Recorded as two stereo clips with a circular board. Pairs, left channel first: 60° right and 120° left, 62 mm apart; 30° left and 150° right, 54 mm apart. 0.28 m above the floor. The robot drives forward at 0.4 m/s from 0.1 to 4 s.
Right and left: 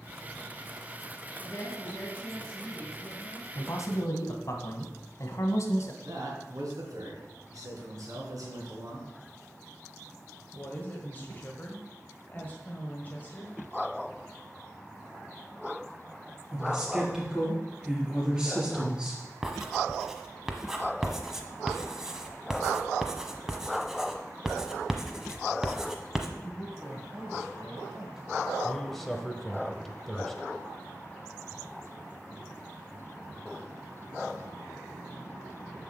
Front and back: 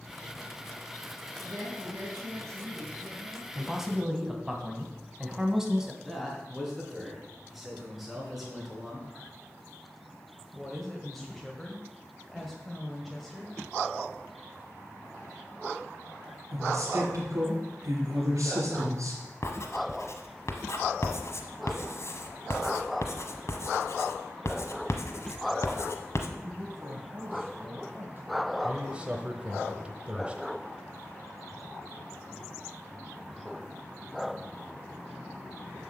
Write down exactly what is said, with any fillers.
Impossibility of fucking and harmlessness of that was the third, he said to himself as he went along. What is it, Mister Shepard? Asked Colonel Winchester. I'm skeptical in other systems. He suffered from optic thirst.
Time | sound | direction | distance
1.4 | a woman speaking | 120° right | 2.5 m
3.5 | a man speaking | 65° right | 1.7 m
6.0 | a man speaking | 120° left | 4 m
10.5 | a woman speaking | 55° right | 1.4 m
16.5 | a man speaking | 165° right | 4 m
19.4 | writing | 40° left | 1.1 m
26.4 | a man speaking | 165° right | 1.5 m
28.6 | a man speaking | 140° right | 1.0 m